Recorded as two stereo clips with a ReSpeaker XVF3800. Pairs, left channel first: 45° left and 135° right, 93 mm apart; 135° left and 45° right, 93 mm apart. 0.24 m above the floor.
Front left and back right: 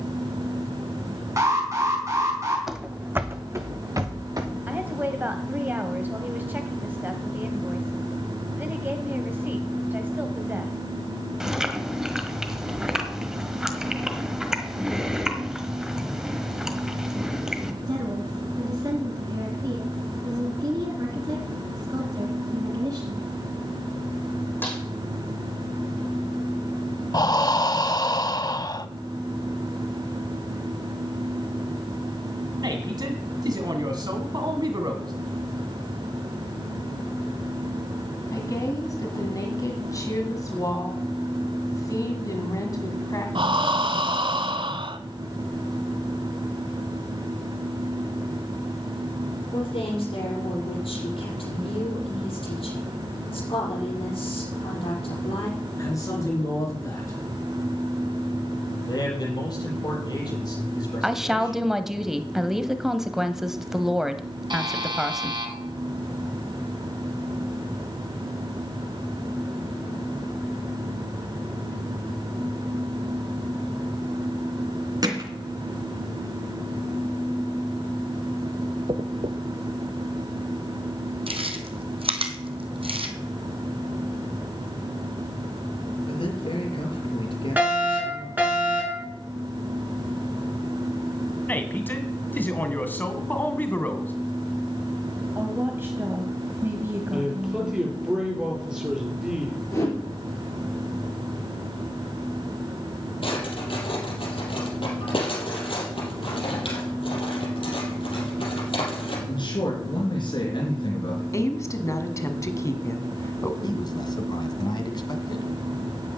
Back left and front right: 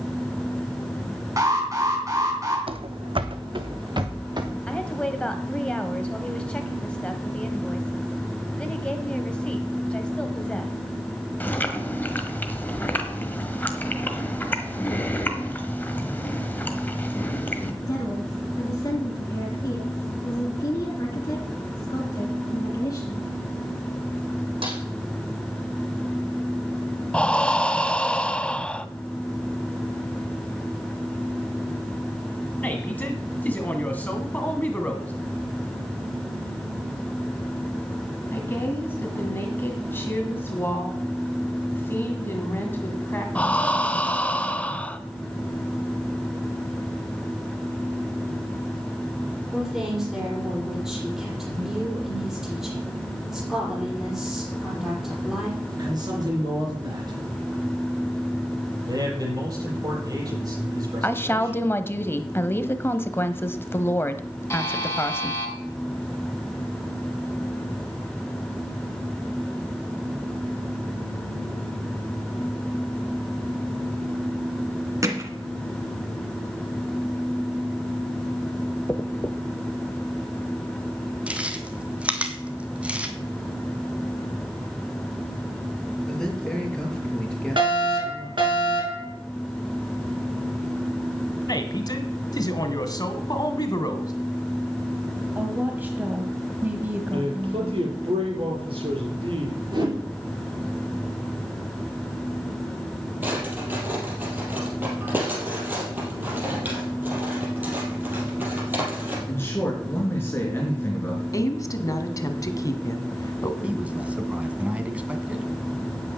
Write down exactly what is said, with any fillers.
I had to wait about three hours while he was checking the stuff with the invoice. Then he gave me a receipt, which I still possess. Hey Peter, is it on your soul? Follow me the road. I gazed at the naked, cheerless wall, seamed and rent with cracks. One thing there on which you continue in his teaching is godliness, conduct of life, and something more than that. They have been most important agents in his restoration. I shall do my duty and leave the consequences to the Lord, answered the parson. Hey Peter, is it on your soul? Follow me the road. A watchdog, maybe you got him. Plenty of brave officers indeed. In short, one may say anything about it. Ames did not attempt to keep him, but he was less surprised than I had expected.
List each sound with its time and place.
1.4 s an alarm: 85° right, 3.5 m
2.7 s running footsteps: 50° right, 0.8 m; by 4.5 s 85° right, 2.5 m
4.7 s a woman speaking: 165° right, 1.3 m
11.4 s chewing: 155° left, 1.5 m
17.8 s a woman speaking: 175° right, 2.5 m
24.6 s a snare drum: 25° right, 5.5 m
27.1 s breathing: 60° left, 0.6 m
32.6 s a man speaking: 155° right, 1.8 m
38.3 s a woman speaking: 75° left, 2.0 m
43.4 s breathing: 150° right, 0.9 m
49.5 s a woman speaking: 40° left, 5.5 m
55.8 s a man speaking: 5° right, 3.5 m
58.9 s a man speaking: 5° left, 7.5 m
61.0 s a woman speaking: 145° left, 1.0 m
64.5 s a buzzer: 165° right, 2.5 m
75.0 s hammering: 95° right, 2.5 m
78.9 s a dropped coin: 155° right, 1.2 m
81.3 s chewing: 120° right, 1.5 m
86.1 s a man speaking: 55° left, 5.5 m
87.6 s a fire alarm: 65° right, 5 m
91.5 s a man speaking: 110° left, 1.9 m
95.3 s a woman speaking: 95° right, 1.6 m
97.1 s a man speaking: 55° right, 5.5 m
99.7 s a whoosh: 10° right, 4.5 m
103.2 s a drawer: 25° left, 4.5 m
109.3 s a man speaking: 70° left, 3.5 m
111.3 s a woman speaking: 95° left, 1.6 m
113.6 s a man speaking: 25° left, 1.9 m